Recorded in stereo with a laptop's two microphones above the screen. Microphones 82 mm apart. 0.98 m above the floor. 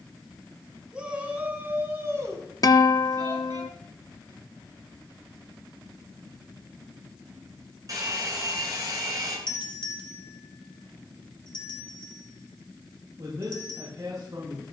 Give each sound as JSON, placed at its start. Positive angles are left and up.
{"t": 0.9, "sound": "a shout", "side_deg": -15, "distance_m": 5.0}
{"t": 2.6, "sound": "a guitar", "side_deg": 45, "distance_m": 0.6}
{"t": 7.9, "sound": "a hair dryer", "side_deg": -45, "distance_m": 7.5}
{"t": 9.5, "sound": "a doorbell", "side_deg": 70, "distance_m": 2.5}
{"t": 13.2, "sound": "a man speaking", "side_deg": -45, "distance_m": 5.5}